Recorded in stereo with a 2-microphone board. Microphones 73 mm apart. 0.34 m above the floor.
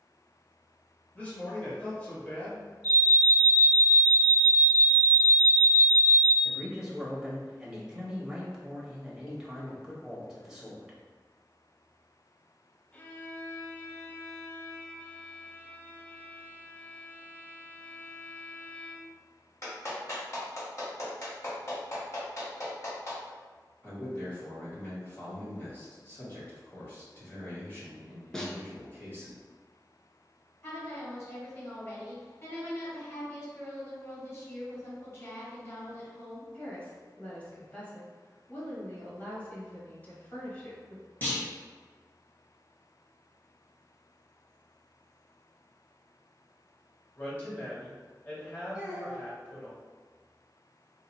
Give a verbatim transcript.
This morning I felt so bad. The breaches were open, and the enemy might pour in at any time and put all to the sword. I would therefore recommend the following list, subject, of course, to variation in individual cases. Haven't I almost everything already? And am I not the happiest girl in the world this year with Uncle Jack and Donald at home? Paris, let us confess it, willingly allows infamy to furnish it with... Run to Mammy and have her hat put on.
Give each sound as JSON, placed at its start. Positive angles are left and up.
{"t": 1.1, "sound": "a man speaking", "side_deg": 20, "distance_m": 0.9}
{"t": 2.8, "sound": "an alarm", "side_deg": -20, "distance_m": 1.4}
{"t": 6.4, "sound": "a man speaking", "side_deg": -10, "distance_m": 1.1}
{"t": 12.9, "sound": "a violin", "side_deg": 25, "distance_m": 0.5}
{"t": 19.6, "sound": "a clap", "side_deg": 40, "distance_m": 1.4}
{"t": 23.8, "sound": "a man speaking", "side_deg": 30, "distance_m": 1.8}
{"t": 28.3, "sound": "a snare drum", "side_deg": 10, "distance_m": 0.8}
{"t": 30.6, "sound": "a woman speaking", "side_deg": 35, "distance_m": 1.4}
{"t": 36.5, "sound": "a woman speaking", "side_deg": 20, "distance_m": 1.6}
{"t": 41.2, "sound": "a clunk", "side_deg": 25, "distance_m": 1.2}
{"t": 47.2, "sound": "a woman speaking", "side_deg": 25, "distance_m": 1.5}
{"t": 48.7, "sound": "a child speaking", "side_deg": 50, "distance_m": 1.9}